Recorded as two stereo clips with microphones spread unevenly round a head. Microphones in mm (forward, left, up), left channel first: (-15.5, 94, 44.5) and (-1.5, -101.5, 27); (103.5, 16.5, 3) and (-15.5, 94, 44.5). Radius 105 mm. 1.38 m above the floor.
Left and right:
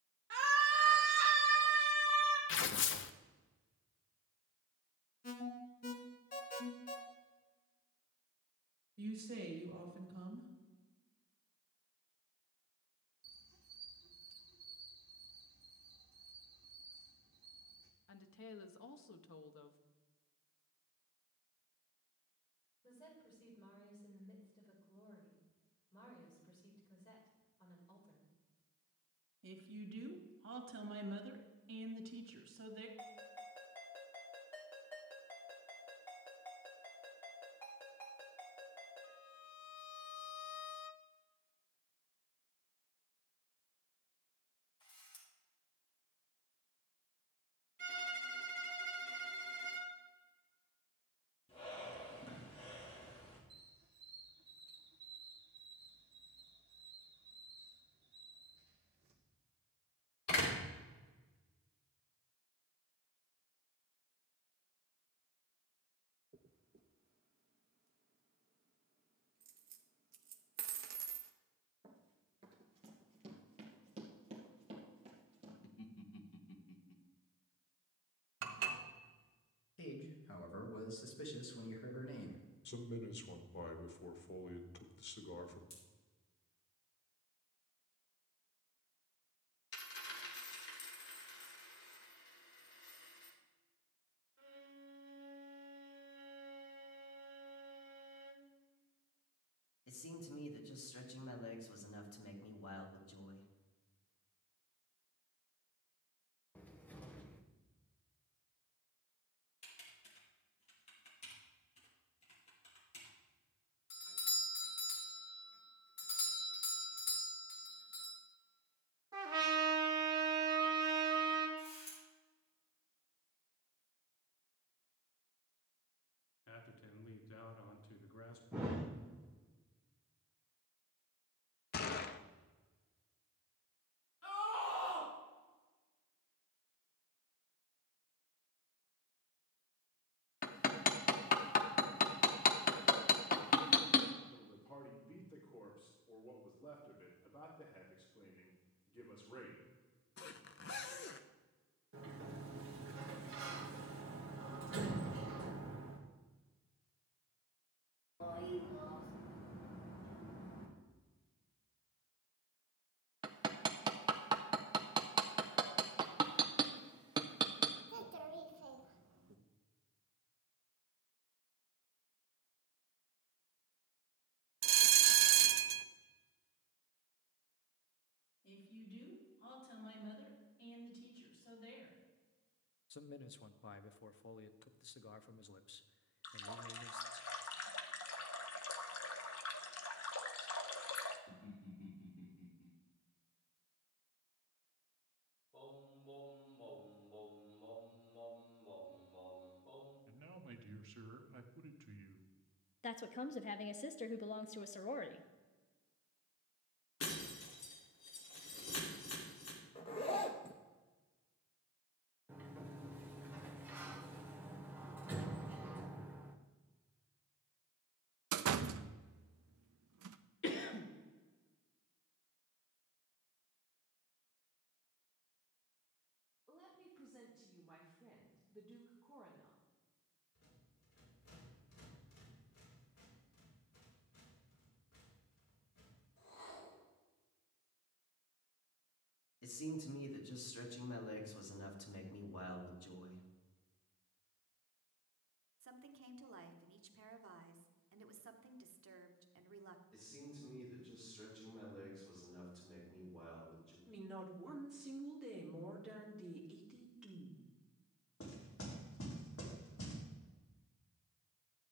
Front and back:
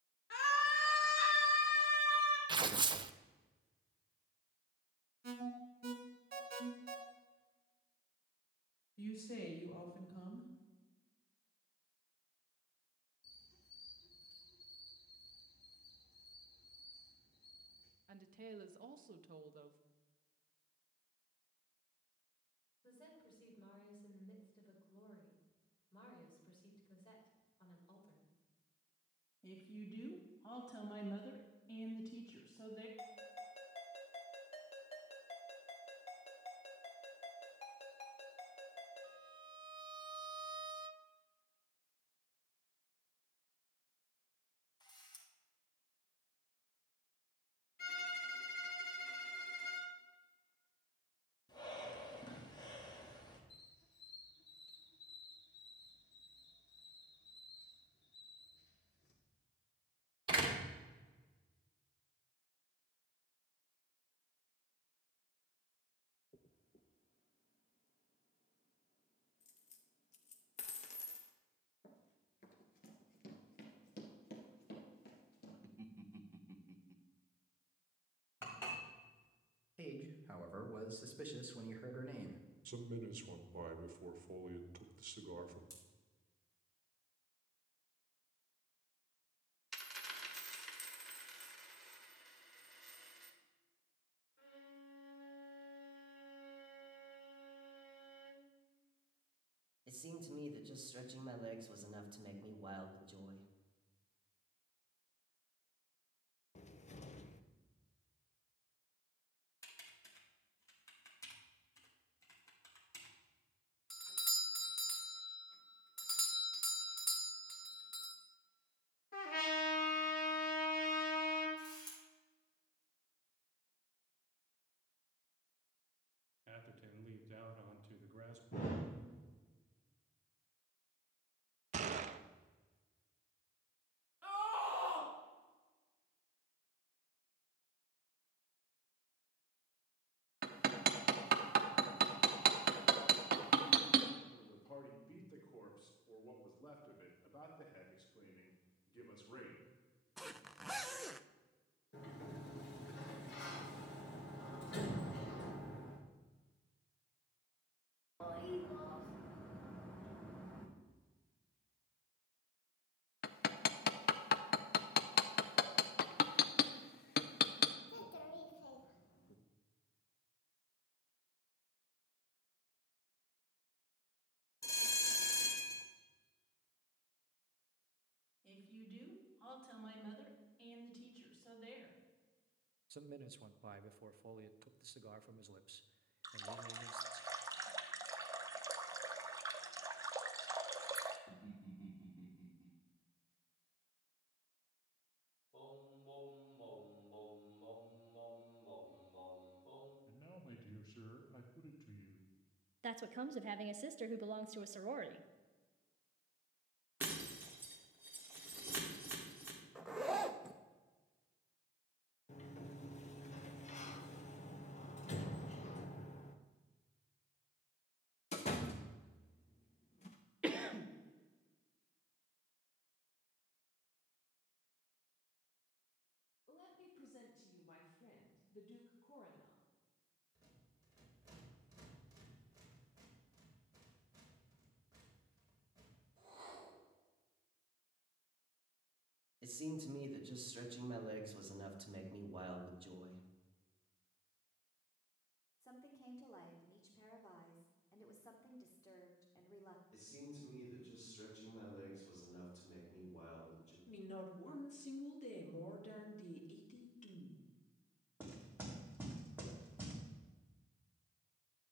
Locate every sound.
0.3 s a scream: 45° right, 1.1 m
2.5 s tearing paper: 80° left, 0.6 m
5.2 s an alarm: 135° left, 1.8 m
9.0 s a woman speaking: 45° right, 2.5 m
13.2 s a squeak: 80° right, 2 m
18.1 s a woman speaking: 120° left, 0.7 m
22.8 s a woman speaking: 25° left, 5 m
29.4 s a woman speaking: 110° right, 1.8 m
33.0 s a ringtone: 15° left, 2 m
39.0 s a violin: 85° left, 0.5 m
44.8 s a camera shutter: 25° left, 1.8 m
47.8 s a violin: 30° right, 3.5 m
51.5 s breathing: 30° left, 2.0 m
53.5 s a squeak: 40° right, 1.8 m
60.3 s a door slam: 95° left, 2.5 m
66.3 s a dropped coin: 80° right, 0.7 m
71.8 s running footsteps: 40° right, 1.4 m; by 75.5 s 20° right, 3.5 m
75.6 s laughter: 70° left, 1.4 m
78.4 s dishes clattering: 115° right, 1.5 m
79.8 s a man speaking: 65° left, 2 m
82.7 s a man speaking: 130° left, 1.2 m
85.7 s a pop: 35° left, 4 m
89.7 s a dropped coin: 65° left, 1.9 m
94.4 s a violin: 55° right, 2.5 m
99.9 s a man speaking: 90° left, 2.0 m
106.5 s a cupboard door: 15° left, 0.7 m
109.6 s typing on a keyboard: 35° left, 2.5 m
113.9 s a doorbell: 55° left, 1.8 m
119.1 s a trumpet: 15° right, 2.5 m
121.6 s a camera shutter: 30° left, 3.5 m
126.5 s a man speaking: 110° left, 1.2 m
128.5 s a thud: straight ahead, 4 m
131.7 s a gunshot: 130° left, 0.5 m
134.2 s a scream: 70° left, 3 m
140.4 s hammering: 140° left, 0.8 m
144.3 s a man speaking: 25° left, 2.5 m
150.2 s a zipper: 70° left, 0.6 m
151.9 s a sliding door: 60° right, 1.8 m
158.2 s a toilet flushing: 50° left, 2 m
163.2 s hammering: 15° right, 0.5 m
167.9 s a child speaking: 65° right, 0.8 m
174.6 s a bell: 105° right, 0.6 m
178.4 s a woman speaking: 50° left, 5 m
182.9 s a man speaking: 125° left, 0.7 m
186.2 s a running tap: 90° left, 0.8 m
191.3 s laughter: 85° left, 3.5 m
195.5 s singing: 10° left, 6 m
200.1 s a man speaking: 95° right, 1.2 m
202.8 s a woman speaking: 145° left, 0.6 m
207.0 s breaking glass: 75° left, 2.5 m
209.8 s a zipper: 95° left, 0.7 m
212.3 s a sliding door: 5° right, 1.0 m
218.3 s a door slam: 100° right, 0.5 m
220.4 s a cough: 60° left, 1.1 m
226.5 s a woman speaking: straight ahead, 1.8 m
230.3 s a rattle: 80° left, 5 m
236.2 s a whoosh: 90° left, 4.5 m
239.4 s a man speaking: 95° left, 2 m
245.6 s a woman speaking: 110° right, 1.2 m
249.9 s a man speaking: 5° left, 5.5 m
253.9 s a woman speaking: straight ahead, 2.5 m
258.2 s knocking: 70° left, 3 m